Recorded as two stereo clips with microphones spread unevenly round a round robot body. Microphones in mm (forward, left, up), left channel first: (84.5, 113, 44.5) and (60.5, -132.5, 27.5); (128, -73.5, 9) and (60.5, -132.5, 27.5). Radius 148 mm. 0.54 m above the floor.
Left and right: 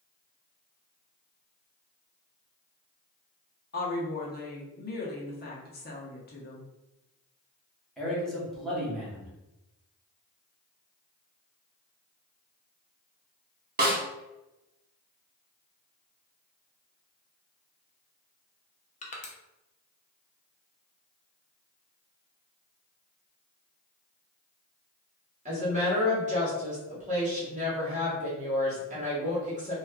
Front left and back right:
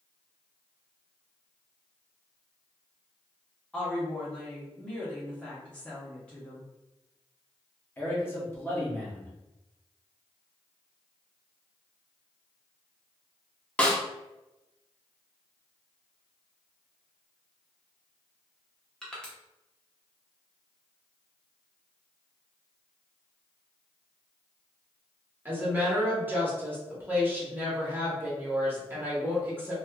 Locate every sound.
3.7 s a woman speaking: 90° left, 0.8 m
8.0 s a man speaking: 10° right, 1.2 m
13.8 s a snare drum: 40° right, 0.9 m
19.0 s crushing: 75° left, 0.5 m
25.4 s a woman speaking: 65° right, 1.3 m